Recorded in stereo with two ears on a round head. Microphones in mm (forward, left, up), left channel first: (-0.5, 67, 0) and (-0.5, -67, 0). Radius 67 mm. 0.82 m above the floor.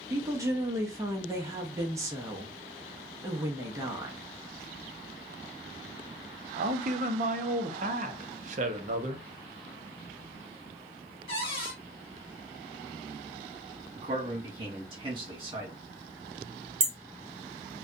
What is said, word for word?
People generally find they have been so when they die. I'll give him my old hat, said another. The courtroom became intensely silent.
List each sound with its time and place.
0.1 s a woman speaking: 20° right (ahead or behind), 0.7 m
6.6 s a man speaking: 55° right (ahead or behind), 0.6 m
11.3 s a cupboard door: 40° left (ahead or behind), 1.0 m
13.9 s a man speaking: 35° right (ahead or behind), 1.6 m
16.8 s hammering: 45° right (ahead or behind), 0.6 m